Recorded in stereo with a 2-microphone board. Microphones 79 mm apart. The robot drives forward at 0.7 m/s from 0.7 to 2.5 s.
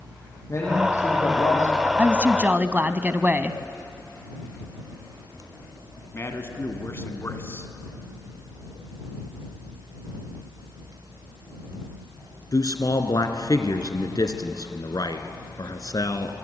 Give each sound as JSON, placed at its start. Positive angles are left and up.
{"t": 0.5, "sound": "a man speaking", "side_deg": 40, "distance_m": 10.0}
{"t": 2.0, "sound": "a woman speaking", "side_deg": -25, "distance_m": 1.0}
{"t": 6.1, "sound": "a man speaking", "side_deg": 30, "distance_m": 2.0}
{"t": 12.5, "sound": "a man speaking", "side_deg": 60, "distance_m": 2.0}